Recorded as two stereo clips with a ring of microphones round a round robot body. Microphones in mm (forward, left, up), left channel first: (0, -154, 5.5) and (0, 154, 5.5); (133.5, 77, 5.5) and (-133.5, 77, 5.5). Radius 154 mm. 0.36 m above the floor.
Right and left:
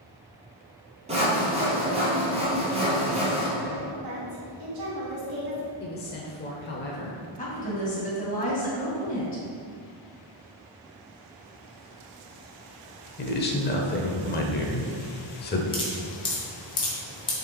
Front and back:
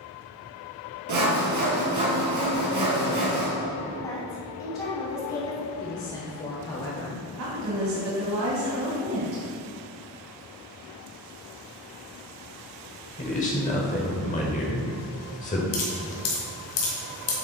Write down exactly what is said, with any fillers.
in general, the state of... He was sent for, however. How could Elizabeth Eliza open it? It is nothing, my dear, said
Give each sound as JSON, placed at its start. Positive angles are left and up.
{"t": 1.1, "sound": "sawing", "azimuth_deg": 160, "distance_m": 2.0}
{"t": 4.0, "sound": "a woman speaking", "azimuth_deg": 65, "distance_m": 2.0}
{"t": 5.8, "sound": "a woman speaking", "azimuth_deg": -65, "distance_m": 0.9}
{"t": 7.4, "sound": "a woman speaking", "azimuth_deg": -155, "distance_m": 2.5}
{"t": 13.2, "sound": "a man speaking", "azimuth_deg": -50, "distance_m": 1.0}
{"t": 15.7, "sound": "dripping", "azimuth_deg": -15, "distance_m": 1.7}